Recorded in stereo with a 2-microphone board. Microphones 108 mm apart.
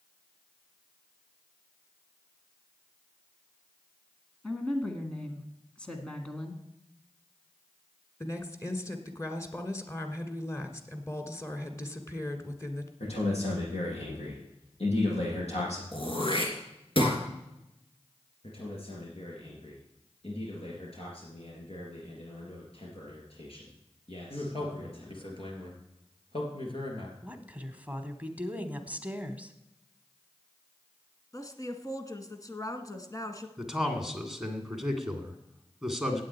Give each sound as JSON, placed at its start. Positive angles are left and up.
{"t": 4.4, "sound": "a woman speaking", "side_deg": 10, "distance_m": 1.8}
{"t": 8.2, "sound": "a woman speaking", "side_deg": 30, "distance_m": 1.8}
{"t": 13.0, "sound": "a man speaking", "side_deg": 80, "distance_m": 7.5}
{"t": 15.9, "sound": "throat clearing", "side_deg": 55, "distance_m": 3.0}
{"t": 18.4, "sound": "a man speaking", "side_deg": 65, "distance_m": 3.5}
{"t": 24.3, "sound": "a man speaking", "side_deg": 55, "distance_m": 3.5}
{"t": 27.2, "sound": "a woman speaking", "side_deg": -15, "distance_m": 1.1}
{"t": 31.3, "sound": "a woman speaking", "side_deg": 35, "distance_m": 1.7}
{"t": 33.6, "sound": "a man speaking", "side_deg": -5, "distance_m": 2.0}